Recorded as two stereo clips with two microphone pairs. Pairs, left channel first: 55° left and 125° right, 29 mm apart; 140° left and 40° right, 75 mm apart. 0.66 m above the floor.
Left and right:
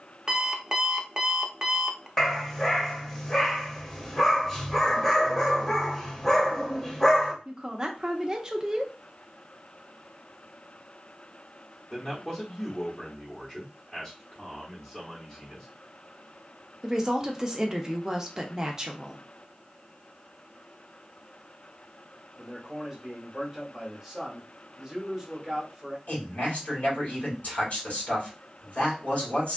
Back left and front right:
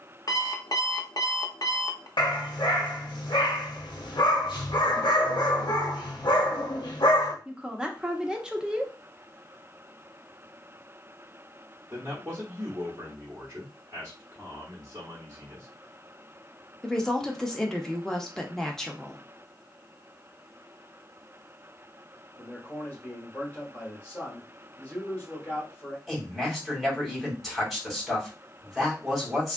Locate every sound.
0.3 s an alarm clock: 175° left, 0.5 m
2.2 s a dog barking: 135° left, 0.7 m
7.5 s a woman speaking: 95° right, 0.5 m
11.9 s a man speaking: 10° right, 1.3 m
16.8 s a woman speaking: 140° right, 0.6 m
22.4 s a man speaking: 170° left, 1.2 m
26.1 s a man speaking: 50° left, 1.8 m